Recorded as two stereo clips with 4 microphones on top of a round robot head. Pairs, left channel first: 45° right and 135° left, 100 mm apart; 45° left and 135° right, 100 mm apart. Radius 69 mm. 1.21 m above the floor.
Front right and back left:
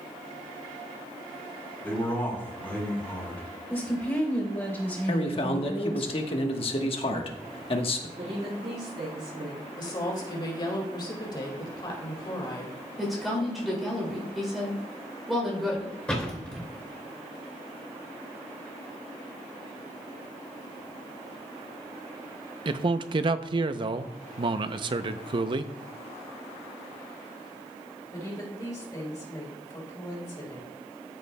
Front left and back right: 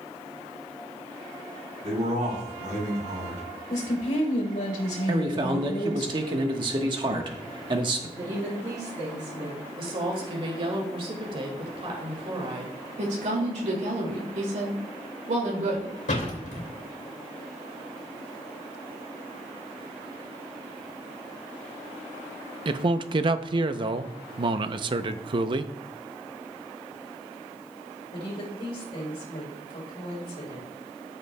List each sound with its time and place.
1.8 s a man speaking: 125° right, 3.5 m
3.7 s a woman speaking: 25° left, 3 m
5.1 s a man speaking: 85° right, 1.2 m
8.2 s a woman speaking: 175° left, 5 m
9.8 s a woman speaking: 95° right, 1.9 m
13.0 s a woman speaking: 140° right, 2.5 m
16.1 s a door slam: 35° left, 3 m
22.6 s a man speaking: straight behind, 0.5 m
28.1 s a woman speaking: 10° left, 4.5 m